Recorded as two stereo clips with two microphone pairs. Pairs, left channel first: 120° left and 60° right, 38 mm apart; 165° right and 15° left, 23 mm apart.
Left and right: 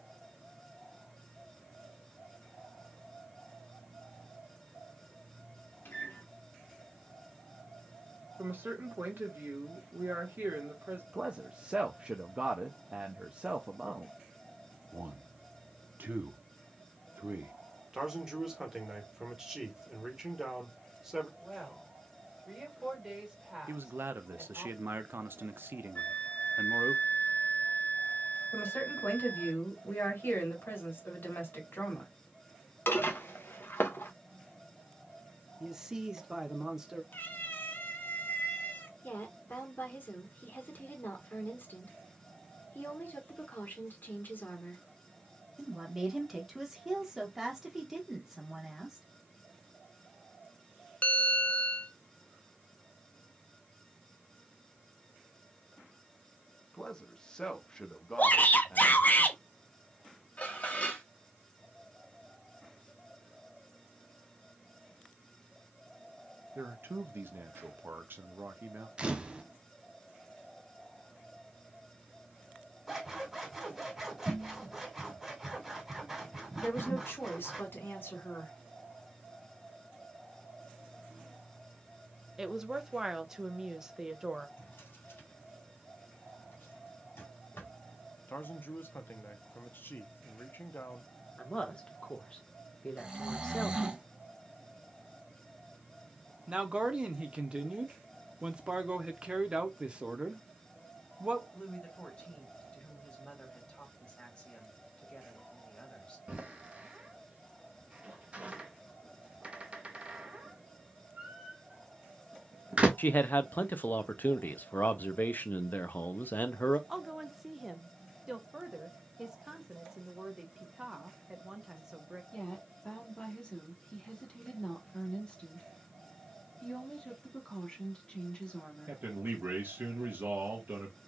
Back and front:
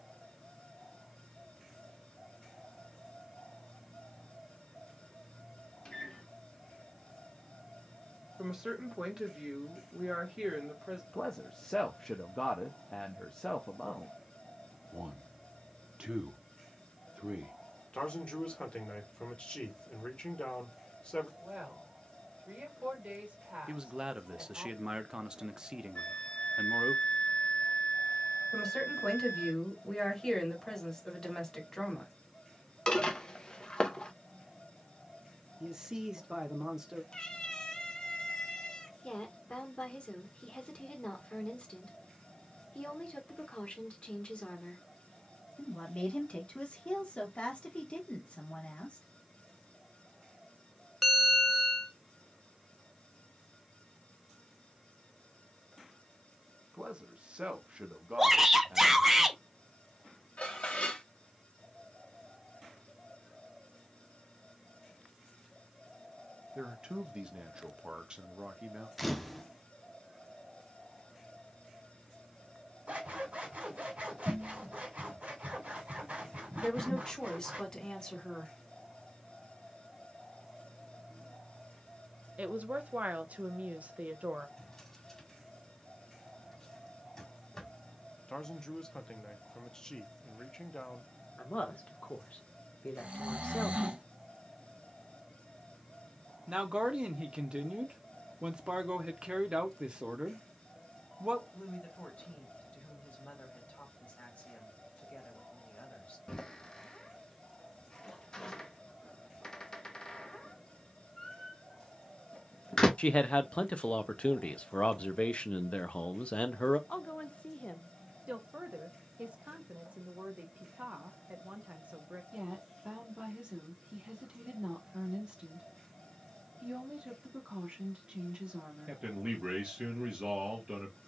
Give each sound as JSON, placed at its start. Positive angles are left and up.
{"t": 5.8, "sound": "a microwave", "azimuth_deg": 140, "distance_m": 1.4}
{"t": 8.4, "sound": "a woman speaking", "azimuth_deg": -60, "distance_m": 1.4}
{"t": 11.1, "sound": "a man speaking", "azimuth_deg": -110, "distance_m": 0.5}
{"t": 14.9, "sound": "a man speaking", "azimuth_deg": -35, "distance_m": 0.9}
{"t": 17.9, "sound": "a man speaking", "azimuth_deg": -135, "distance_m": 1.4}
{"t": 21.4, "sound": "a woman speaking", "azimuth_deg": 10, "distance_m": 1.9}
{"t": 23.7, "sound": "a man speaking", "azimuth_deg": -50, "distance_m": 0.5}
{"t": 25.9, "sound": "a flute", "azimuth_deg": 170, "distance_m": 1.0}
{"t": 28.5, "sound": "a woman speaking", "azimuth_deg": 120, "distance_m": 1.9}
{"t": 32.9, "sound": "dishes clattering", "azimuth_deg": 135, "distance_m": 0.7}
{"t": 35.6, "sound": "a man speaking", "azimuth_deg": -15, "distance_m": 0.6}
{"t": 37.1, "sound": "a cat meowing", "azimuth_deg": 140, "distance_m": 0.7}
{"t": 39.0, "sound": "a woman speaking", "azimuth_deg": 155, "distance_m": 1.4}
{"t": 45.6, "sound": "a woman speaking", "azimuth_deg": -140, "distance_m": 1.3}
{"t": 51.0, "sound": "a bell", "azimuth_deg": 95, "distance_m": 0.5}
{"t": 56.7, "sound": "a man speaking", "azimuth_deg": 50, "distance_m": 0.8}
{"t": 58.2, "sound": "a shout", "azimuth_deg": 80, "distance_m": 0.8}
{"t": 60.4, "sound": "dishes clattering", "azimuth_deg": 175, "distance_m": 1.2}
{"t": 66.5, "sound": "a man speaking", "azimuth_deg": -45, "distance_m": 0.8}
{"t": 69.0, "sound": "a camera shutter", "azimuth_deg": -85, "distance_m": 0.6}
{"t": 72.9, "sound": "scissors", "azimuth_deg": 20, "distance_m": 1.9}
{"t": 76.6, "sound": "a woman speaking", "azimuth_deg": 130, "distance_m": 1.9}
{"t": 82.4, "sound": "a woman speaking", "azimuth_deg": 15, "distance_m": 0.6}
{"t": 84.6, "sound": "a drawer", "azimuth_deg": 115, "distance_m": 1.7}
{"t": 88.3, "sound": "a man speaking", "azimuth_deg": 130, "distance_m": 0.6}
{"t": 91.4, "sound": "a woman speaking", "azimuth_deg": -170, "distance_m": 1.1}
{"t": 93.0, "sound": "snoring", "azimuth_deg": 0, "distance_m": 0.5}
{"t": 96.5, "sound": "a man speaking", "azimuth_deg": -15, "distance_m": 0.7}
{"t": 101.5, "sound": "a woman speaking", "azimuth_deg": -175, "distance_m": 1.7}
{"t": 106.3, "sound": "a door slam", "azimuth_deg": -115, "distance_m": 0.9}
{"t": 113.0, "sound": "a man speaking", "azimuth_deg": 160, "distance_m": 0.5}
{"t": 116.9, "sound": "a woman speaking", "azimuth_deg": -140, "distance_m": 0.7}
{"t": 118.3, "sound": "a woman speaking", "azimuth_deg": 15, "distance_m": 1.0}
{"t": 122.3, "sound": "a woman speaking", "azimuth_deg": 55, "distance_m": 1.0}
{"t": 128.9, "sound": "a man speaking", "azimuth_deg": -35, "distance_m": 1.2}